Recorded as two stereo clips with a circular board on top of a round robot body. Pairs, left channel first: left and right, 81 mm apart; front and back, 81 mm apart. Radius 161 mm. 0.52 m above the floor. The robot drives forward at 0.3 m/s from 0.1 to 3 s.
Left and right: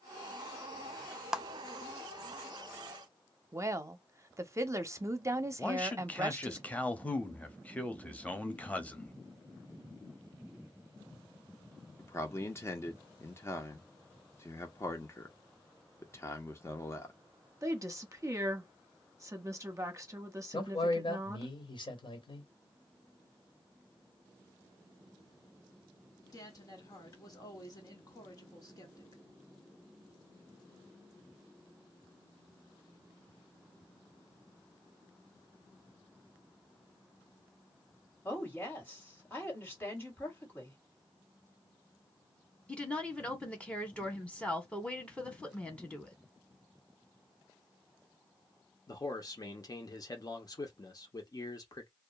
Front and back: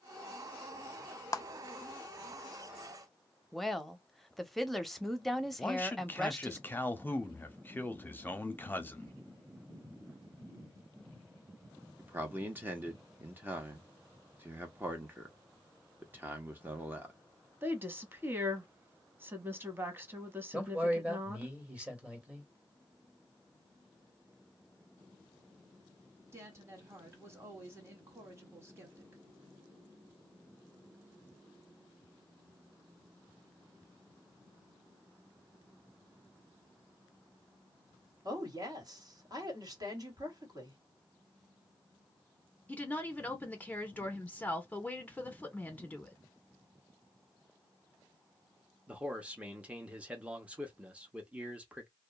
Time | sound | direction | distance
1.3 | a clap | 10° right | 0.7 m
3.5 | a woman speaking | 85° right | 0.8 m
5.6 | a man speaking | 35° left | 0.9 m
12.0 | a man speaking | 125° left | 1.0 m
17.6 | a woman speaking | 125° right | 1.0 m
20.5 | a man speaking | 105° left | 1.4 m
26.3 | a woman speaking | 125° left | 1.8 m
38.2 | a woman speaking | 155° left | 1.9 m
42.7 | a woman speaking | 35° left | 1.3 m
48.9 | a man speaking | 110° left | 0.9 m